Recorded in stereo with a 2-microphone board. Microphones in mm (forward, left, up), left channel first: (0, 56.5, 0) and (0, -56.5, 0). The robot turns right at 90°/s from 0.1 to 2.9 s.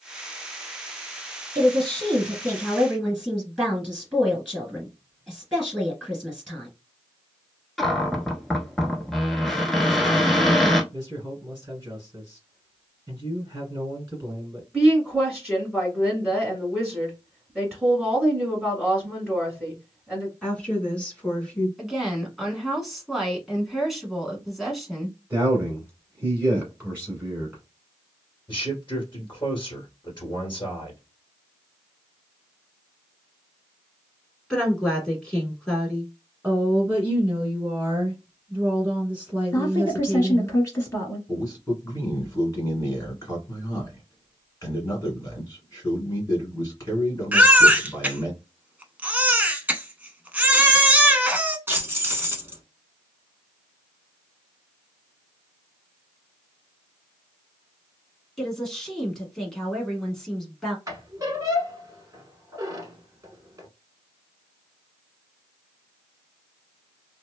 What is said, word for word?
It is a shame to think how everyone seems bound to spoil children, especially at Christmas time. Mister Hope must have justice, and you have no one to blame but... Being questioned by Glinda and the wizard, they told all they knew about Ozma and Dorothy, and the... After this, for a few... Again, on how slight and perishable a possession... Doubting, he yet persevered. The ship drifted closer, but to one side. But I'm glad they came, Cloudy. Oh, but you know you are, drawled on the slightly Softly the procession approached the spot with... A wisp of green floating in the air caught my eye, and another glance showed me that it was carried on a ship by a man. It is a shame to think how everyone seems bound...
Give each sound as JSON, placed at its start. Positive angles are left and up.
{"t": 1.6, "sound": "a woman speaking", "azimuth_deg": -130, "distance_m": 1.6}
{"t": 7.8, "sound": "a cupboard door", "side_deg": 0, "distance_m": 0.6}
{"t": 10.9, "sound": "a man speaking", "side_deg": -25, "distance_m": 1.8}
{"t": 14.7, "sound": "a woman speaking", "side_deg": 0, "distance_m": 1.3}
{"t": 20.4, "sound": "a woman speaking", "side_deg": 10, "distance_m": 1.5}
{"t": 21.8, "sound": "a woman speaking", "side_deg": 0, "distance_m": 1.0}
{"t": 25.3, "sound": "a man speaking", "side_deg": -15, "distance_m": 1.3}
{"t": 28.5, "sound": "a man speaking", "side_deg": 35, "distance_m": 1.3}
{"t": 34.5, "sound": "a woman speaking", "side_deg": 5, "distance_m": 1.1}
{"t": 36.4, "sound": "a woman speaking", "side_deg": -20, "distance_m": 1.1}
{"t": 39.5, "sound": "a woman speaking", "side_deg": 25, "distance_m": 1.4}
{"t": 41.3, "sound": "a man speaking", "side_deg": 30, "distance_m": 1.8}
{"t": 47.3, "sound": "a baby crying", "side_deg": -15, "distance_m": 0.5}
{"t": 51.7, "sound": "keys jangling", "side_deg": -20, "distance_m": 0.8}
{"t": 58.4, "sound": "a woman speaking", "side_deg": 5, "distance_m": 1.1}
{"t": 60.9, "sound": "a squeak", "side_deg": -30, "distance_m": 0.9}